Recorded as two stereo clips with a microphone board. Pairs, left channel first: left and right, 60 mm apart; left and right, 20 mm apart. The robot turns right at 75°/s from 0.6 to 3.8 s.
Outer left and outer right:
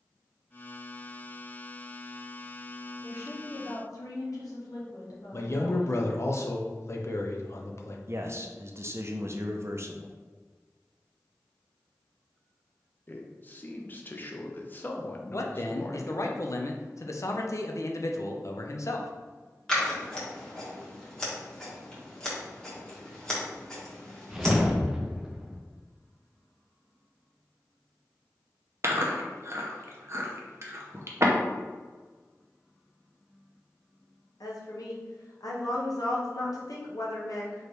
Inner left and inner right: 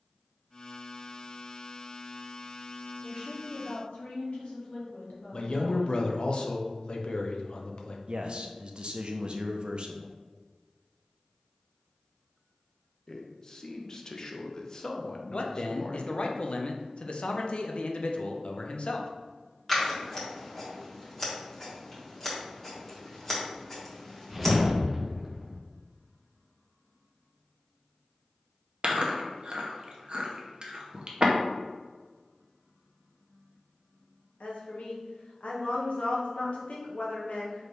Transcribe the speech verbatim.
My younger brother also lay buried on the plane. Yes, his decision was irreversible. It seems to show that someone What knows then more is the than rightful limit to the sovereignty of the individual over himself? As for me, I long resolved not to think whether men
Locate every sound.
3.0 s a woman speaking: 35° left, 1.5 m; by 5.9 s 95° left, 1.5 m
5.3 s a man speaking: 50° left (ahead or behind), 0.7 m
8.1 s a man speaking: 45° right (ahead or behind), 0.6 m
13.1 s a man speaking: 30° left (ahead or behind), 0.6 m
15.3 s a man speaking: 55° left (ahead or behind), 0.6 m
19.7 s scissors: 15° left (ahead or behind), 1.5 m
24.3 s a whoosh: 10° right (ahead or behind), 0.6 m
28.8 s chewing: 45° right (ahead or behind), 0.7 m
34.4 s a woman speaking: 85° left, 1.1 m